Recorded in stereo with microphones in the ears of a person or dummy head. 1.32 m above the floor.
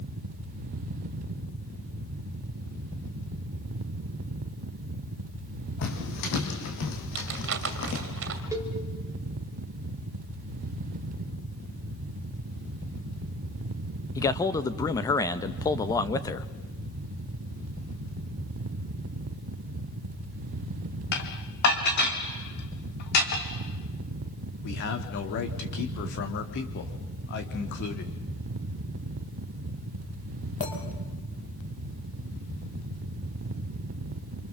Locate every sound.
5.8 s footsteps: 75° left (ahead or behind), 5 m; by 8.0 s 70° left (ahead or behind), 5 m
7.2 s crumpling: 60° right (ahead or behind), 2.5 m
8.5 s a cowbell: 15° right (ahead or behind), 2 m
14.2 s a man speaking: 20° left (ahead or behind), 1.1 m
21.1 s dishes clattering: 60° left (ahead or behind), 2.5 m
24.6 s a man speaking: 60° left (ahead or behind), 2.5 m
30.6 s a clink: 45° left (ahead or behind), 5 m